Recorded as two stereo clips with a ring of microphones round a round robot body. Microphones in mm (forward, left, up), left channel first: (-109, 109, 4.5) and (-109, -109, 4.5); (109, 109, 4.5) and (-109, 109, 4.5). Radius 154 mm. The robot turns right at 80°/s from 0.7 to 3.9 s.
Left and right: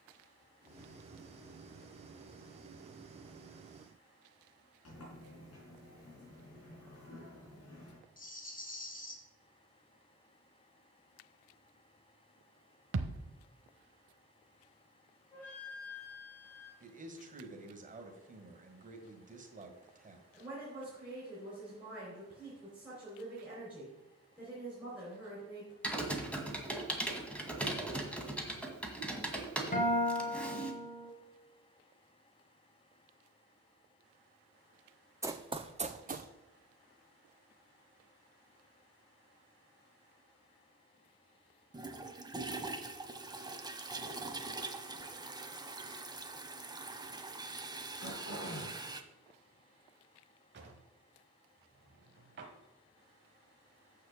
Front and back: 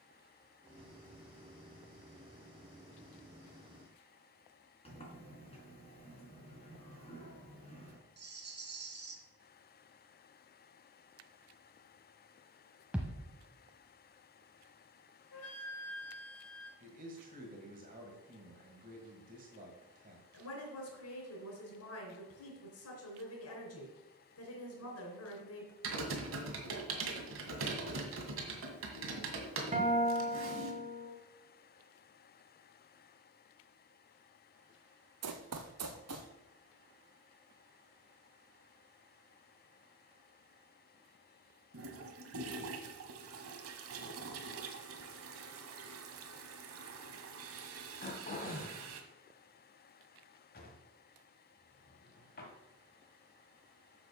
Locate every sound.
4.8 s a sliding door: 60° left, 4 m
8.2 s a rattle: 140° left, 1.9 m
12.9 s a thud: 95° right, 0.7 m
15.3 s a flute: 5° left, 1.5 m
16.8 s a man speaking: 130° right, 1.8 m
20.3 s a woman speaking: 5° right, 3.5 m
25.8 s typing on a keyboard: 175° left, 1.9 m
29.7 s a guitar: 135° left, 2.5 m
35.2 s running footsteps: 170° right, 1.1 m; by 36.3 s 140° right, 1.3 m
41.7 s a toilet flushing: 160° right, 1.1 m
48.0 s throat clearing: 50° left, 2 m
50.5 s a drawer: 50° right, 1.0 m